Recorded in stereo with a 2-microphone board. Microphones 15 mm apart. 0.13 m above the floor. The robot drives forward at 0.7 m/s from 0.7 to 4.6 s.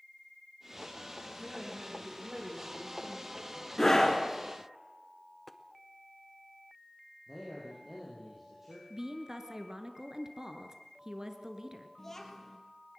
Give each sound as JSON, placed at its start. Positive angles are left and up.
{"t": 1.4, "sound": "a woman speaking", "side_deg": -75, "distance_m": 9.0}
{"t": 3.8, "sound": "a scream", "side_deg": 25, "distance_m": 2.0}
{"t": 5.5, "sound": "tapping", "side_deg": 10, "distance_m": 0.9}
{"t": 7.3, "sound": "a man speaking", "side_deg": -10, "distance_m": 5.5}
{"t": 8.9, "sound": "a woman speaking", "side_deg": -35, "distance_m": 1.6}
{"t": 12.0, "sound": "a child speaking", "side_deg": 30, "distance_m": 2.5}